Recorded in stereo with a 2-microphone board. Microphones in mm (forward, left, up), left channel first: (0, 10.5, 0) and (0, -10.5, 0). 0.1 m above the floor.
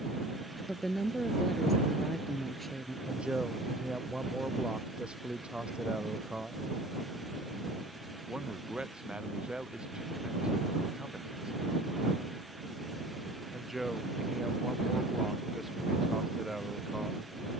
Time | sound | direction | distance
0.7 | a woman speaking | 10° left (ahead or behind) | ?
3.0 | a man speaking | 65° right (ahead or behind) | ?
8.3 | a man speaking | 50° right (ahead or behind) | ?
13.5 | a man speaking | 10° right (ahead or behind) | ?